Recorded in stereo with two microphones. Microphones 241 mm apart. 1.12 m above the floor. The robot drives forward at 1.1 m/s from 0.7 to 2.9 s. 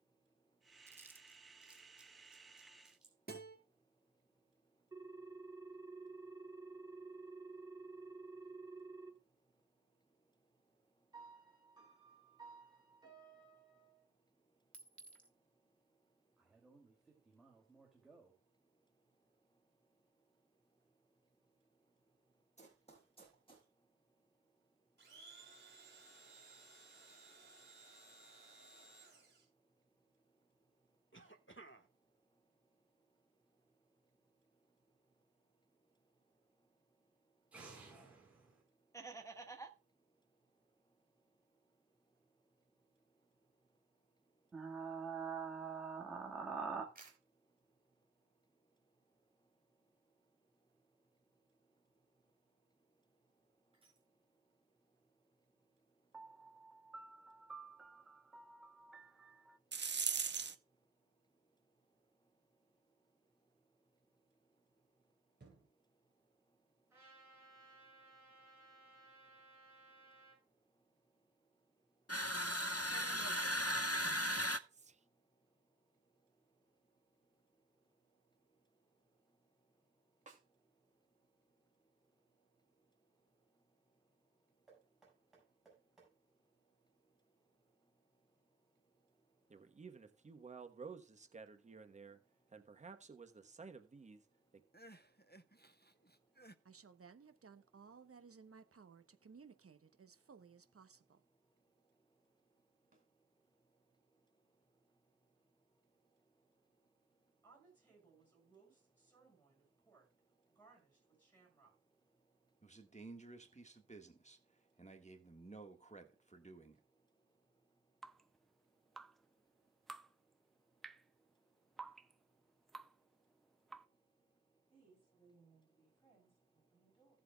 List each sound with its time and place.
0.9 s chewing: 10° right (ahead or behind), 0.8 m; by 3.1 s 5° right (ahead or behind), 3 m
3.3 s a guitar: 40° left (ahead or behind), 3.5 m
4.9 s a ringtone: 15° right (ahead or behind), 1.2 m
11.1 s a piano: 15° right (ahead or behind), 4.5 m
14.7 s a clink: 5° left (ahead or behind), 1.3 m
16.4 s a man speaking: centre (ahead or behind), 2.5 m
22.6 s running footsteps: 30° left (ahead or behind), 3 m; by 23.7 s 20° left (ahead or behind), 3.5 m
25.0 s a blender: 45° right (ahead or behind), 7 m
31.1 s a cough: 55° left (ahead or behind), 1.5 m
37.5 s an explosion: 5° right (ahead or behind), 4.5 m
38.9 s laughter: 15° left (ahead or behind), 1.4 m
44.5 s frying: 5° right (ahead or behind), 1.8 m
47.0 s a camera shutter: 35° right (ahead or behind), 3.5 m
53.7 s crushing: 25° right (ahead or behind), 7.5 m
56.1 s a piano: centre (ahead or behind), 0.5 m
59.7 s a rattle: 50° right (ahead or behind), 0.7 m
65.4 s a thud: 45° right (ahead or behind), 5.5 m
66.9 s a trumpet: 10° right (ahead or behind), 8 m
72.1 s crushing: 80° left, 0.5 m
74.7 s whispering: 30° right (ahead or behind), 0.6 m
80.3 s a snare drum: 30° right (ahead or behind), 2 m
84.7 s knocking: centre (ahead or behind), 6 m
89.5 s a man speaking: 30° right (ahead or behind), 1.1 m
94.7 s crying: 45° left (ahead or behind), 0.6 m
96.7 s a woman speaking: 70° right (ahead or behind), 0.9 m
102.9 s a snare drum: 35° right (ahead or behind), 2.5 m
107.4 s a woman speaking: 10° left (ahead or behind), 7 m
112.6 s a man speaking: 30° left (ahead or behind), 1.5 m
118.0 s dripping: centre (ahead or behind), 0.6 m
124.7 s a woman speaking: 10° left (ahead or behind), 6 m